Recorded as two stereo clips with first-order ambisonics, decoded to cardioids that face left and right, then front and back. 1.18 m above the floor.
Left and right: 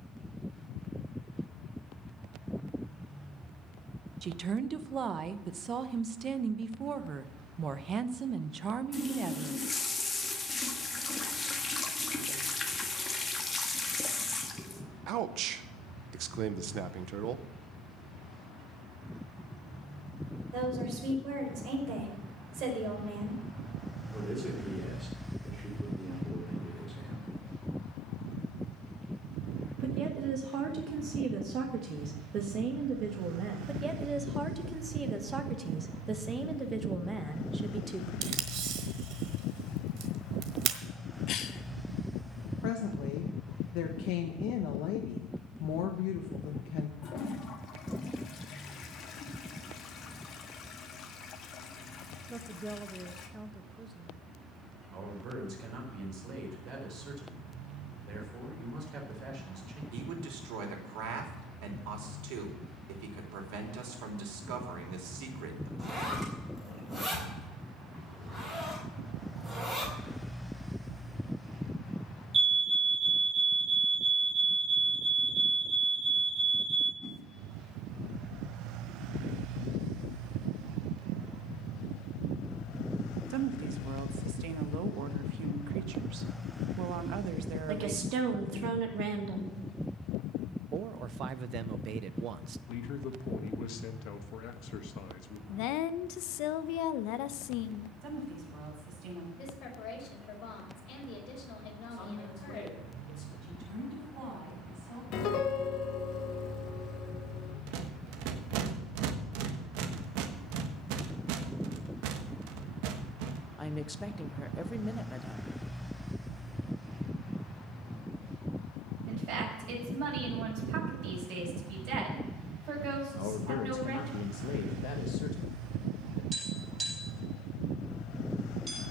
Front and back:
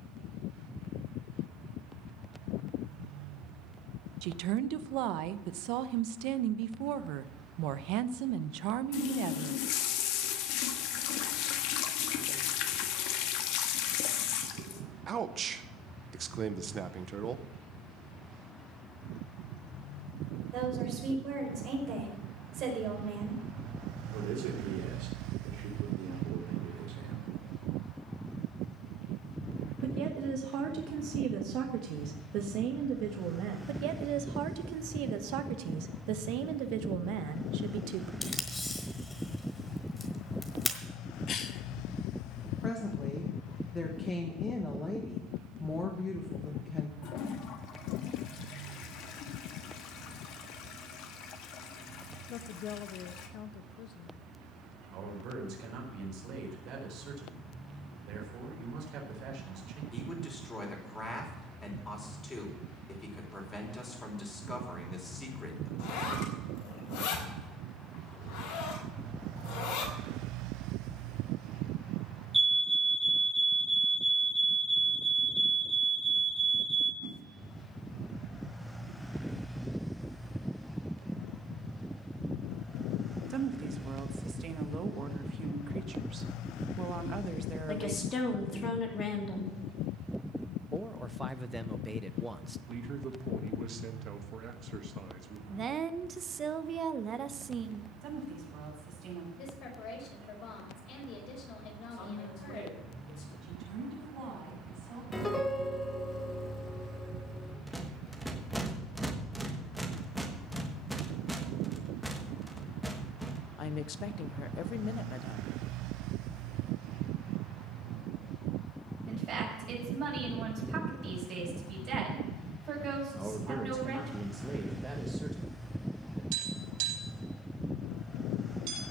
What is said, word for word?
She turned to fly, but saw him standing before her, more handsome and charming than ever. Ouch! Exclaimed the snapping turtle. Those are sweet words, ain't they? Said the old man. What is it, he asked, as she put the envelope into his hand. But yet it is hard to conceive that Socrates, the same individual man, but yet it is hard to conceive that Socrates, the same individual man, should be two. Presently, there came in a lady more beautiful than can. But the Delaware Count of Prison. Our birds cannot be enslaved, that is certain. Therefore, you must have the fashions changed. He would destroy the craft and us too, if he could prevent us from discovering the secret. Some of these worlds sustain a low order of human creatures, while on others there are... Like a stone thrown at random. Four or five of them obeyed at once. Later the pony was sent out for exercise. Then to Sylvia let us sing. Some of these worlds sustain a... This preparation for bombs and the additional ignominy in return. It's what you turned to fly and saw... I'm expecting her every minute, madame. In fact, it's money in one's pocket these days to be dead. For ghosts Our have no right to be enslaved, that is certain.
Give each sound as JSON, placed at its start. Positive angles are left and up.
{"t": 4.2, "sound": "a woman speaking", "azimuth_deg": -155, "distance_m": 0.7}
{"t": 8.9, "sound": "a running tap", "azimuth_deg": 10, "distance_m": 1.4}
{"t": 15.1, "sound": "a man speaking", "azimuth_deg": -120, "distance_m": 0.7}
{"t": 20.5, "sound": "a woman speaking", "azimuth_deg": -130, "distance_m": 4.5}
{"t": 24.1, "sound": "a man speaking", "azimuth_deg": -175, "distance_m": 3.0}
{"t": 29.8, "sound": "a woman speaking", "azimuth_deg": -140, "distance_m": 1.4}
{"t": 33.7, "sound": "a woman speaking", "azimuth_deg": -165, "distance_m": 1.4}
{"t": 38.2, "sound": "tape being pulled", "azimuth_deg": -80, "distance_m": 1.4}
{"t": 41.3, "sound": "a cough", "azimuth_deg": 45, "distance_m": 1.1}
{"t": 42.6, "sound": "a woman speaking", "azimuth_deg": 75, "distance_m": 1.3}
{"t": 47.0, "sound": "a toilet flushing", "azimuth_deg": 35, "distance_m": 1.4}
{"t": 52.3, "sound": "a woman speaking", "azimuth_deg": -10, "distance_m": 0.6}
{"t": 54.9, "sound": "a man speaking", "azimuth_deg": -140, "distance_m": 4.0}
{"t": 59.9, "sound": "a man speaking", "azimuth_deg": -80, "distance_m": 3.0}
{"t": 65.8, "sound": "a zipper", "azimuth_deg": -5, "distance_m": 4.0}
{"t": 72.3, "sound": "a fire alarm", "azimuth_deg": -105, "distance_m": 1.2}
{"t": 77.0, "sound": "a whoosh", "azimuth_deg": 180, "distance_m": 2.0}
{"t": 83.3, "sound": "a woman speaking", "azimuth_deg": -115, "distance_m": 1.2}
{"t": 87.7, "sound": "a woman speaking", "azimuth_deg": -60, "distance_m": 2.5}
{"t": 90.7, "sound": "a man speaking", "azimuth_deg": -90, "distance_m": 0.6}
{"t": 92.7, "sound": "a man speaking", "azimuth_deg": 125, "distance_m": 1.4}
{"t": 95.5, "sound": "a woman speaking", "azimuth_deg": 115, "distance_m": 0.8}
{"t": 98.0, "sound": "a woman speaking", "azimuth_deg": -135, "distance_m": 6.0}
{"t": 99.4, "sound": "a woman speaking", "azimuth_deg": 40, "distance_m": 4.5}
{"t": 101.9, "sound": "a man speaking", "azimuth_deg": 35, "distance_m": 8.5}
{"t": 103.4, "sound": "a woman speaking", "azimuth_deg": -125, "distance_m": 6.0}
{"t": 105.1, "sound": "a piano", "azimuth_deg": 80, "distance_m": 1.2}
{"t": 107.7, "sound": "a rattle", "azimuth_deg": -90, "distance_m": 1.3}
{"t": 113.6, "sound": "a woman speaking", "azimuth_deg": 5, "distance_m": 0.6}
{"t": 119.1, "sound": "a woman speaking", "azimuth_deg": -125, "distance_m": 5.0}
{"t": 123.1, "sound": "a man speaking", "azimuth_deg": 95, "distance_m": 1.0}
{"t": 126.3, "sound": "tapping", "azimuth_deg": -165, "distance_m": 6.0}